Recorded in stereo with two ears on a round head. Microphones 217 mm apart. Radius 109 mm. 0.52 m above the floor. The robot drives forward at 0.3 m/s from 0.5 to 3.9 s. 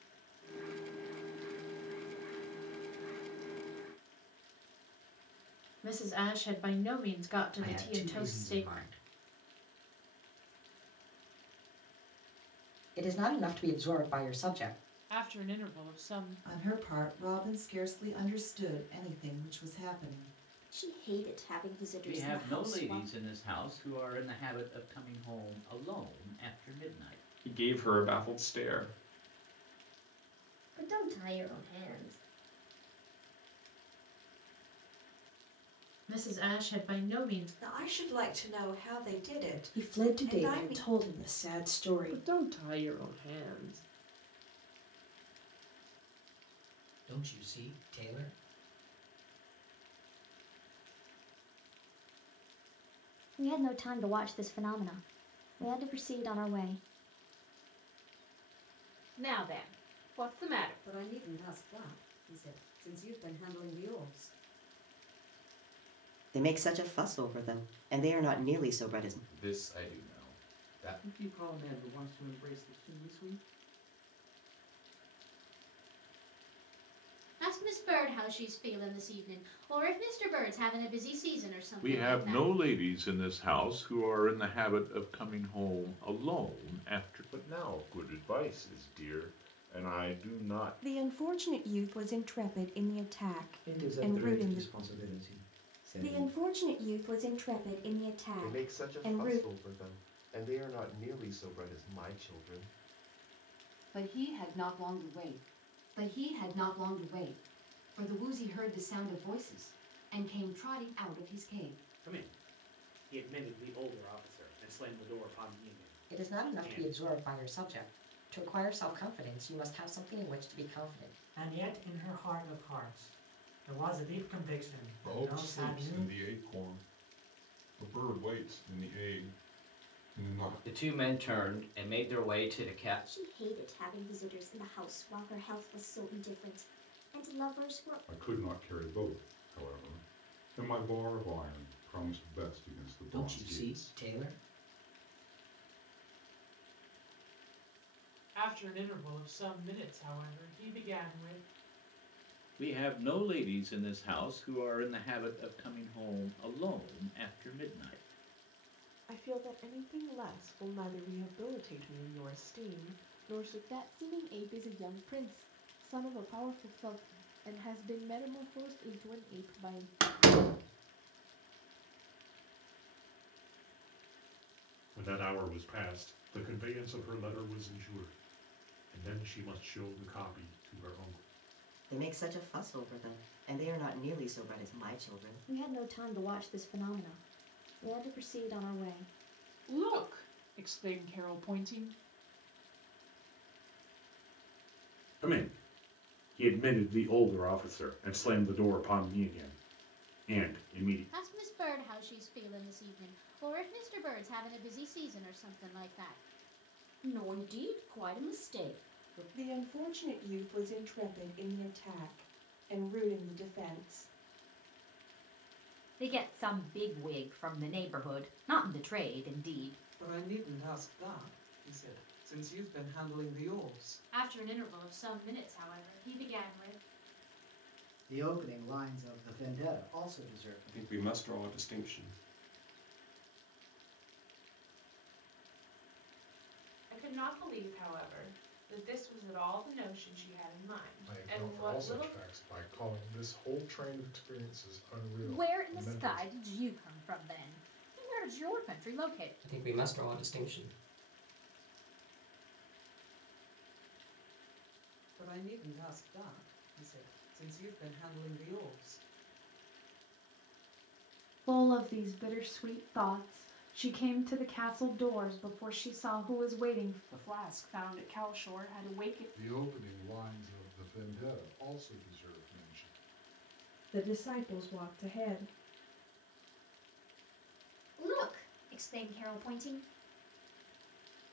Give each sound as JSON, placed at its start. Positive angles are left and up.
{"t": 5.8, "sound": "a woman speaking", "side_deg": 10, "distance_m": 1.3}
{"t": 7.6, "sound": "a man speaking", "side_deg": -50, "distance_m": 2.5}
{"t": 13.0, "sound": "a man speaking", "side_deg": 5, "distance_m": 1.6}
{"t": 15.1, "sound": "a woman speaking", "side_deg": -25, "distance_m": 0.7}
{"t": 16.4, "sound": "a woman speaking", "side_deg": -55, "distance_m": 3.0}
{"t": 20.7, "sound": "a woman speaking", "side_deg": 35, "distance_m": 0.9}
{"t": 22.1, "sound": "a man speaking", "side_deg": 15, "distance_m": 1.1}
{"t": 27.4, "sound": "a man speaking", "side_deg": 25, "distance_m": 1.0}
{"t": 30.8, "sound": "a woman speaking", "side_deg": -50, "distance_m": 1.7}
{"t": 36.1, "sound": "a woman speaking", "side_deg": -65, "distance_m": 2.5}
{"t": 37.6, "sound": "a woman speaking", "side_deg": -60, "distance_m": 2.5}
{"t": 39.8, "sound": "a woman speaking", "side_deg": 20, "distance_m": 1.1}
{"t": 42.1, "sound": "a woman speaking", "side_deg": -25, "distance_m": 0.7}
{"t": 47.1, "sound": "a man speaking", "side_deg": -45, "distance_m": 2.0}
{"t": 53.4, "sound": "a woman speaking", "side_deg": 5, "distance_m": 0.7}
{"t": 59.2, "sound": "a woman speaking", "side_deg": -10, "distance_m": 1.5}
{"t": 60.9, "sound": "a woman speaking", "side_deg": 30, "distance_m": 1.6}
{"t": 66.3, "sound": "a man speaking", "side_deg": -30, "distance_m": 0.7}
{"t": 69.3, "sound": "a man speaking", "side_deg": 15, "distance_m": 1.3}
{"t": 71.0, "sound": "a man speaking", "side_deg": 45, "distance_m": 0.9}
{"t": 77.4, "sound": "a woman speaking", "side_deg": -40, "distance_m": 1.9}
{"t": 81.8, "sound": "a man speaking", "side_deg": -5, "distance_m": 0.6}
{"t": 87.3, "sound": "a man speaking", "side_deg": 5, "distance_m": 0.7}
{"t": 90.8, "sound": "a woman speaking", "side_deg": 0, "distance_m": 0.6}
{"t": 93.7, "sound": "a man speaking", "side_deg": -35, "distance_m": 1.4}
{"t": 96.0, "sound": "a woman speaking", "side_deg": -20, "distance_m": 1.1}
{"t": 98.4, "sound": "a man speaking", "side_deg": 5, "distance_m": 1.7}
{"t": 103.9, "sound": "a woman speaking", "side_deg": 10, "distance_m": 0.9}
{"t": 106.0, "sound": "a woman speaking", "side_deg": -55, "distance_m": 3.0}
{"t": 112.0, "sound": "a man speaking", "side_deg": -35, "distance_m": 1.1}
{"t": 116.1, "sound": "a man speaking", "side_deg": -50, "distance_m": 1.3}
{"t": 121.4, "sound": "a man speaking", "side_deg": -65, "distance_m": 2.0}
{"t": 125.0, "sound": "a man speaking", "side_deg": -50, "distance_m": 3.0}
{"t": 130.7, "sound": "a man speaking", "side_deg": 20, "distance_m": 1.4}
{"t": 133.1, "sound": "a woman speaking", "side_deg": 45, "distance_m": 0.9}
{"t": 138.1, "sound": "a man speaking", "side_deg": 30, "distance_m": 1.2}
{"t": 143.1, "sound": "a man speaking", "side_deg": -55, "distance_m": 1.8}
{"t": 148.3, "sound": "a woman speaking", "side_deg": -35, "distance_m": 2.0}
{"t": 152.6, "sound": "a man speaking", "side_deg": 30, "distance_m": 0.7}
{"t": 159.1, "sound": "a woman speaking", "side_deg": -10, "distance_m": 0.8}
{"t": 163.7, "sound": "a woman speaking", "side_deg": -20, "distance_m": 0.7}
{"t": 170.0, "sound": "a door slam", "side_deg": -55, "distance_m": 0.6}
{"t": 174.9, "sound": "a man speaking", "side_deg": -5, "distance_m": 1.5}
{"t": 181.9, "sound": "a man speaking", "side_deg": -65, "distance_m": 2.0}
{"t": 185.5, "sound": "a woman speaking", "side_deg": 30, "distance_m": 0.8}
{"t": 189.7, "sound": "a woman speaking", "side_deg": -20, "distance_m": 0.8}
{"t": 195.2, "sound": "a man speaking", "side_deg": 25, "distance_m": 1.0}
{"t": 201.1, "sound": "a woman speaking", "side_deg": -15, "distance_m": 0.7}
{"t": 207.0, "sound": "a woman speaking", "side_deg": -20, "distance_m": 1.1}
{"t": 209.3, "sound": "a woman speaking", "side_deg": -50, "distance_m": 2.0}
{"t": 216.0, "sound": "a woman speaking", "side_deg": -5, "distance_m": 1.0}
{"t": 220.0, "sound": "a woman speaking", "side_deg": -50, "distance_m": 2.5}
{"t": 224.1, "sound": "a woman speaking", "side_deg": -55, "distance_m": 2.5}
{"t": 228.1, "sound": "a man speaking", "side_deg": -60, "distance_m": 2.5}
{"t": 230.7, "sound": "a man speaking", "side_deg": 35, "distance_m": 1.2}
{"t": 236.9, "sound": "a woman speaking", "side_deg": -50, "distance_m": 2.5}
{"t": 241.1, "sound": "a man speaking", "side_deg": 15, "distance_m": 1.7}
{"t": 245.2, "sound": "a woman speaking", "side_deg": -15, "distance_m": 0.8}
{"t": 249.4, "sound": "a man speaking", "side_deg": -65, "distance_m": 2.5}
{"t": 255.2, "sound": "a woman speaking", "side_deg": -45, "distance_m": 2.5}
{"t": 261.5, "sound": "a woman speaking", "side_deg": 5, "distance_m": 1.1}
{"t": 267.1, "sound": "a woman speaking", "side_deg": -5, "distance_m": 1.0}
{"t": 269.4, "sound": "a man speaking", "side_deg": -45, "distance_m": 2.5}
{"t": 273.9, "sound": "a woman speaking", "side_deg": 35, "distance_m": 1.6}
{"t": 278.0, "sound": "a woman speaking", "side_deg": 35, "distance_m": 1.4}